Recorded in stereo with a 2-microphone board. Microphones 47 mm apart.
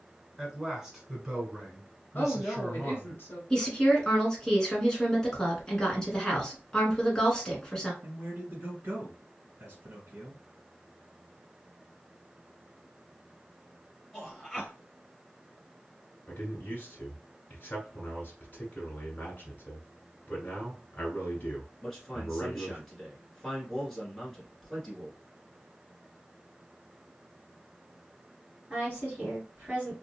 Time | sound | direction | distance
0.4 | a man speaking | 10° right (ahead or behind) | 1.3 m
2.1 | a woman speaking | 35° left (ahead or behind) | 1.4 m
3.5 | a woman speaking | 15° left (ahead or behind) | 1.3 m
8.0 | a man speaking | 35° right (ahead or behind) | 1.6 m
14.1 | a man speaking | 10° left (ahead or behind) | 1.7 m
16.3 | a man speaking | 35° left (ahead or behind) | 1.4 m
21.8 | a man speaking | centre (ahead or behind) | 1.6 m
28.7 | a woman speaking | 25° right (ahead or behind) | 2 m